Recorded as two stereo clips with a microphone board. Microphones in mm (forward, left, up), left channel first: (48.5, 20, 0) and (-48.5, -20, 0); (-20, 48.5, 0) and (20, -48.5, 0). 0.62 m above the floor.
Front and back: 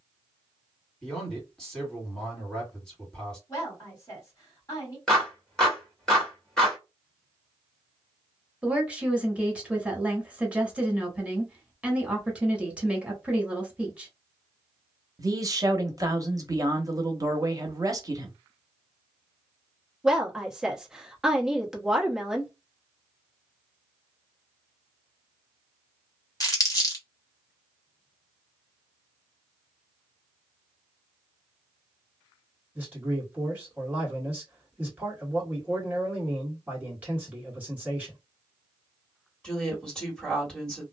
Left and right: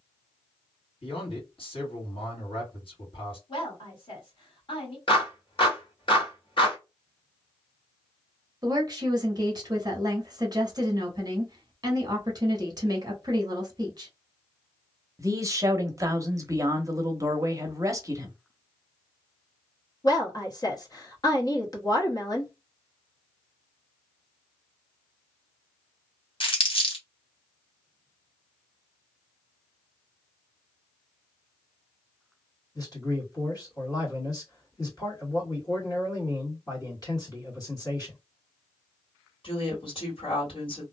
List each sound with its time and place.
1.0 s a man speaking: 105° left, 2.0 m
3.5 s a woman speaking: 80° left, 1.5 m
5.1 s a clap: 105° left, 1.5 m
8.6 s a woman speaking: 85° right, 1.1 m
15.2 s a man speaking: 115° right, 0.7 m
20.0 s a woman speaking: 120° left, 0.9 m
26.4 s crumpling: 80° left, 1.0 m
32.8 s a man speaking: 140° left, 1.6 m
39.4 s a woman speaking: 105° left, 1.6 m